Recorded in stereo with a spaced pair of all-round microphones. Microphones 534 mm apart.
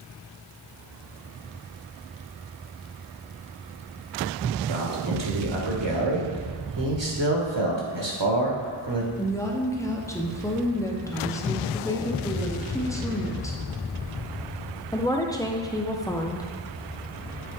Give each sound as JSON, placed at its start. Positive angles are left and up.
{"t": 4.7, "sound": "a man speaking", "side_deg": -55, "distance_m": 1.3}
{"t": 9.2, "sound": "a woman speaking", "side_deg": 5, "distance_m": 0.8}
{"t": 14.9, "sound": "a woman speaking", "side_deg": 5, "distance_m": 0.7}